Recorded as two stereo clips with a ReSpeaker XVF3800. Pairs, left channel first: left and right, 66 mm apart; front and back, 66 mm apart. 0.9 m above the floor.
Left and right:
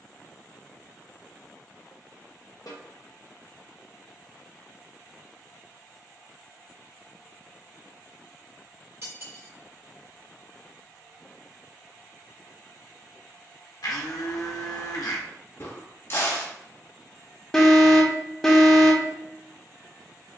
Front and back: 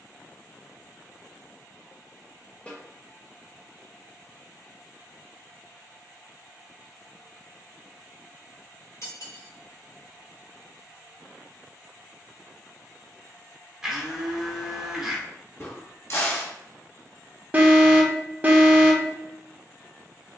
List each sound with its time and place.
2.7 s a snare drum: 70° left, 1.0 m
9.0 s cutlery clinking: 40° right, 1.7 m
13.8 s a blender: 100° left, 0.9 m
15.6 s a crack: 40° left, 1.5 m
17.5 s an alarm: 160° left, 0.8 m